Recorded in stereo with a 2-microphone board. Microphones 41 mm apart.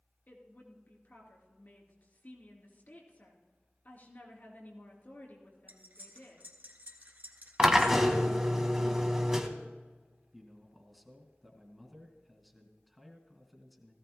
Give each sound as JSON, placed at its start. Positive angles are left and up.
{"t": 0.3, "sound": "a woman speaking", "side_deg": 50, "distance_m": 3.0}
{"t": 5.7, "sound": "cutlery clinking", "side_deg": -50, "distance_m": 1.8}
{"t": 7.6, "sound": "a drill", "side_deg": -10, "distance_m": 1.3}
{"t": 10.3, "sound": "a man speaking", "side_deg": 0, "distance_m": 1.9}